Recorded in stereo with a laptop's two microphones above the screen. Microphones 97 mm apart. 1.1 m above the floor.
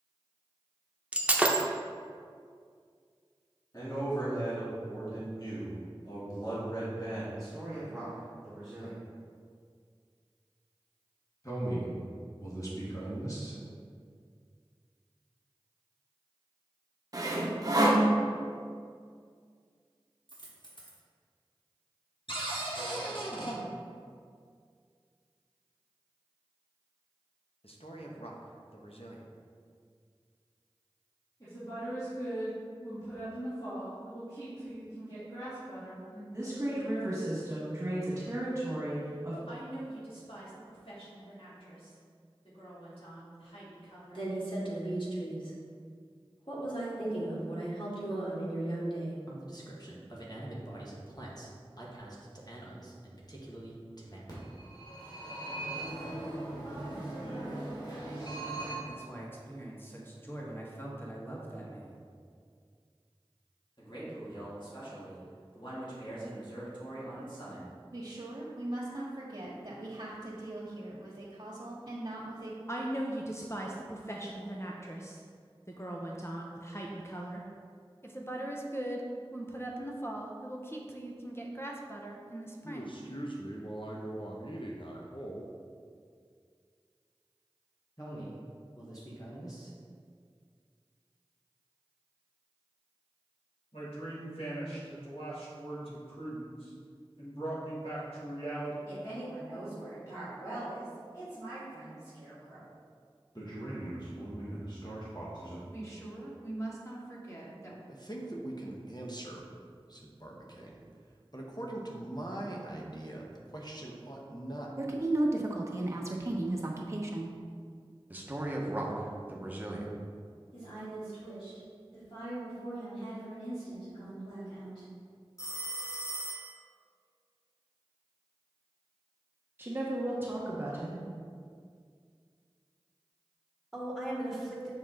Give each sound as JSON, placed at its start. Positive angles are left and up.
{"t": 1.1, "sound": "breaking glass", "side_deg": -15, "distance_m": 0.7}
{"t": 3.7, "sound": "a man speaking", "side_deg": 45, "distance_m": 2.5}
{"t": 7.4, "sound": "a man speaking", "side_deg": -5, "distance_m": 1.5}
{"t": 11.4, "sound": "a man speaking", "side_deg": 35, "distance_m": 1.6}
{"t": 17.1, "sound": "sawing", "side_deg": -40, "distance_m": 0.9}
{"t": 20.3, "sound": "a dropped coin", "side_deg": 50, "distance_m": 1.1}
{"t": 22.3, "sound": "a cupboard door", "side_deg": 60, "distance_m": 1.3}
{"t": 27.6, "sound": "a man speaking", "side_deg": 80, "distance_m": 1.0}
{"t": 31.4, "sound": "a woman speaking", "side_deg": 40, "distance_m": 1.8}
{"t": 36.3, "sound": "a woman speaking", "side_deg": -25, "distance_m": 1.4}
{"t": 39.5, "sound": "a woman speaking", "side_deg": 75, "distance_m": 2.5}
{"t": 44.1, "sound": "a woman speaking", "side_deg": 60, "distance_m": 2.5}
{"t": 49.3, "sound": "a man speaking", "side_deg": 45, "distance_m": 1.3}
{"t": 54.3, "sound": "a phone ringing", "side_deg": 45, "distance_m": 2.0}
{"t": 58.9, "sound": "a man speaking", "side_deg": 25, "distance_m": 1.7}
{"t": 63.8, "sound": "a man speaking", "side_deg": 55, "distance_m": 2.5}
{"t": 67.9, "sound": "a woman speaking", "side_deg": -50, "distance_m": 1.6}
{"t": 72.7, "sound": "a woman speaking", "side_deg": 30, "distance_m": 0.7}
{"t": 78.0, "sound": "a woman speaking", "side_deg": 25, "distance_m": 0.7}
{"t": 82.6, "sound": "a man speaking", "side_deg": 60, "distance_m": 0.7}
{"t": 88.0, "sound": "a man speaking", "side_deg": 40, "distance_m": 1.2}
{"t": 93.7, "sound": "a man speaking", "side_deg": 75, "distance_m": 2.5}
{"t": 98.9, "sound": "a woman speaking", "side_deg": 35, "distance_m": 2.5}
{"t": 103.3, "sound": "a man speaking", "side_deg": 45, "distance_m": 0.9}
{"t": 105.7, "sound": "a woman speaking", "side_deg": 30, "distance_m": 2.0}
{"t": 107.9, "sound": "a man speaking", "side_deg": 45, "distance_m": 0.9}
{"t": 114.8, "sound": "a woman speaking", "side_deg": -30, "distance_m": 1.2}
{"t": 118.1, "sound": "a man speaking", "side_deg": -20, "distance_m": 0.9}
{"t": 120.5, "sound": "a woman speaking", "side_deg": 60, "distance_m": 2.5}
{"t": 125.4, "sound": "a phone ringing", "side_deg": 35, "distance_m": 1.6}
{"t": 129.6, "sound": "a woman speaking", "side_deg": -20, "distance_m": 0.7}
{"t": 133.7, "sound": "a woman speaking", "side_deg": 5, "distance_m": 1.8}